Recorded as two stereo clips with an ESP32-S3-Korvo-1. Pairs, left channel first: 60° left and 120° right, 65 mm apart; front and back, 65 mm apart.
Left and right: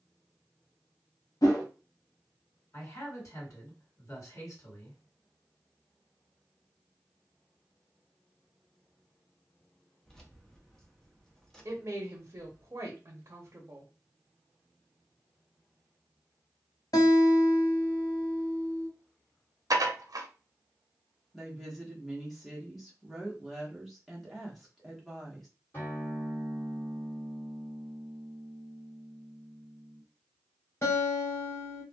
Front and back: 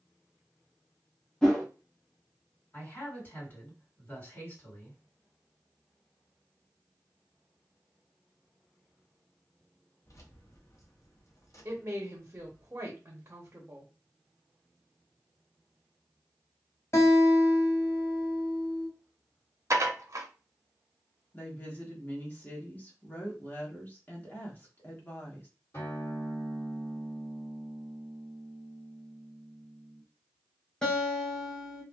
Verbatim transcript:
I have attempted, thus hastily, It made him feel quite uncomfortable. They visited many cities, wrote letters, and asked advice.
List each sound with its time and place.
1.4 s a whoosh: 75° left, 0.7 m
2.7 s a man speaking: 50° left, 2 m
10.1 s keys jangling: 20° right, 0.6 m
11.7 s a woman speaking: 135° right, 0.7 m
16.9 s a guitar: 45° left, 0.8 m
19.7 s dishes clattering: 145° right, 0.5 m
21.3 s a woman speaking: 35° right, 0.8 m
25.7 s a guitar: 15° left, 1.5 m
30.8 s a guitar: 70° left, 0.9 m